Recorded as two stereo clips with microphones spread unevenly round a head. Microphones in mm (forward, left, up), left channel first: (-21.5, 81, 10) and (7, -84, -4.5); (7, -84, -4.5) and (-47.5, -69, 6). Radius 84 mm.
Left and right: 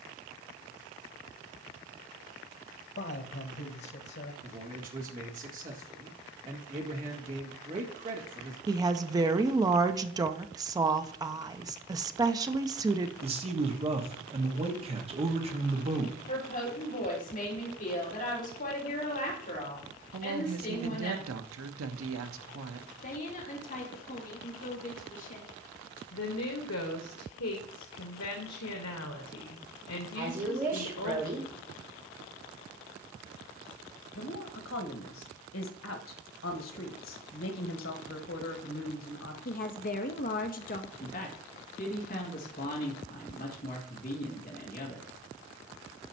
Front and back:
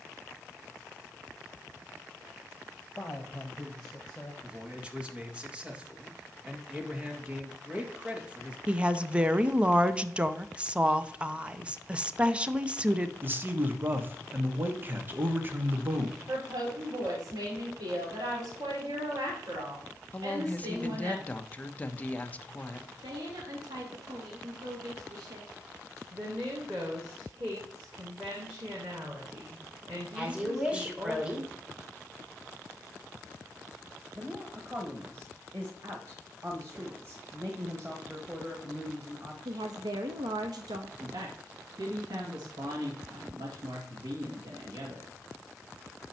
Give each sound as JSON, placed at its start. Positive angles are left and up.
{"t": 3.0, "sound": "a man speaking", "azimuth_deg": 65, "distance_m": 0.8}
{"t": 4.4, "sound": "a man speaking", "azimuth_deg": -120, "distance_m": 2.0}
{"t": 8.7, "sound": "a woman speaking", "azimuth_deg": -120, "distance_m": 0.6}
{"t": 13.2, "sound": "a man speaking", "azimuth_deg": -140, "distance_m": 1.4}
{"t": 16.3, "sound": "a woman speaking", "azimuth_deg": 145, "distance_m": 4.5}
{"t": 20.1, "sound": "a woman speaking", "azimuth_deg": -80, "distance_m": 0.8}
{"t": 23.0, "sound": "a woman speaking", "azimuth_deg": 145, "distance_m": 2.0}
{"t": 26.1, "sound": "a woman speaking", "azimuth_deg": 95, "distance_m": 1.3}
{"t": 30.1, "sound": "a woman speaking", "azimuth_deg": -125, "distance_m": 3.0}
{"t": 34.1, "sound": "a woman speaking", "azimuth_deg": 90, "distance_m": 1.5}
{"t": 39.5, "sound": "a woman speaking", "azimuth_deg": 145, "distance_m": 0.9}
{"t": 41.0, "sound": "a man speaking", "azimuth_deg": 140, "distance_m": 1.8}